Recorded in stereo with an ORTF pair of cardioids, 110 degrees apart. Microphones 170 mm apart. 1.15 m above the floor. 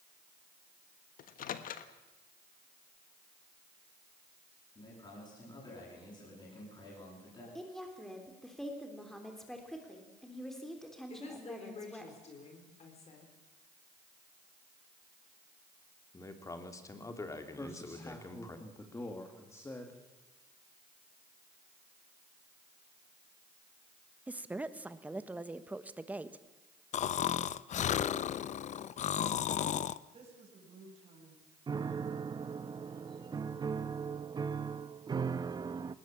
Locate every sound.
1.2 s a microwave: 55° left, 1.3 m
4.8 s a man speaking: 25° left, 9.5 m
7.5 s a woman speaking: 5° left, 3 m
11.1 s a woman speaking: 40° left, 4.5 m
16.1 s a man speaking: 20° left, 2.5 m
17.6 s a man speaking: 15° left, 2.5 m
24.3 s a woman speaking: 10° right, 1.2 m
26.9 s snoring: 45° left, 0.6 m
30.1 s a woman speaking: 35° right, 7.5 m
31.7 s a piano: 25° right, 0.8 m